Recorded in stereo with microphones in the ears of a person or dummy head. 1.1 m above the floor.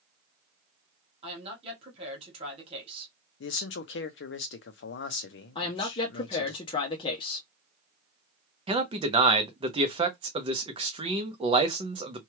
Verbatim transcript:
I am not yet prepared to try the case. The essential characteristic of philosophy. I am not yet prepared to try the case. It cannot be denied that the effects of this extreme license of the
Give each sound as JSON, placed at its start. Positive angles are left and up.
{"t": 1.2, "sound": "a woman speaking", "side_deg": -25, "distance_m": 1.2}
{"t": 3.4, "sound": "a man speaking", "side_deg": 50, "distance_m": 0.6}
{"t": 5.5, "sound": "a woman speaking", "side_deg": 30, "distance_m": 0.7}
{"t": 8.7, "sound": "a man speaking", "side_deg": -25, "distance_m": 0.7}